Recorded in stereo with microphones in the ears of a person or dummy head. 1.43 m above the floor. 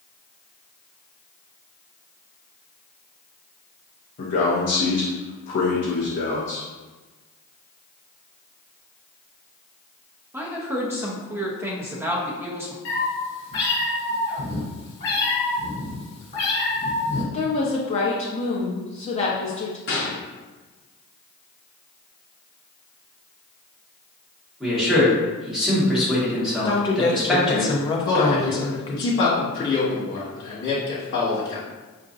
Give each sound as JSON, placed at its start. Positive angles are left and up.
{"t": 4.2, "sound": "a man speaking", "side_deg": 45, "distance_m": 0.7}
{"t": 10.3, "sound": "a woman speaking", "side_deg": -10, "distance_m": 0.5}
{"t": 12.8, "sound": "a cat meowing", "side_deg": 50, "distance_m": 1.5}
{"t": 17.3, "sound": "a woman speaking", "side_deg": 35, "distance_m": 0.8}
{"t": 19.9, "sound": "a gunshot", "side_deg": 55, "distance_m": 1.1}
{"t": 24.6, "sound": "a man speaking", "side_deg": 0, "distance_m": 1.3}
{"t": 26.6, "sound": "a woman speaking", "side_deg": 25, "distance_m": 0.6}
{"t": 28.1, "sound": "a man speaking", "side_deg": 60, "distance_m": 1.4}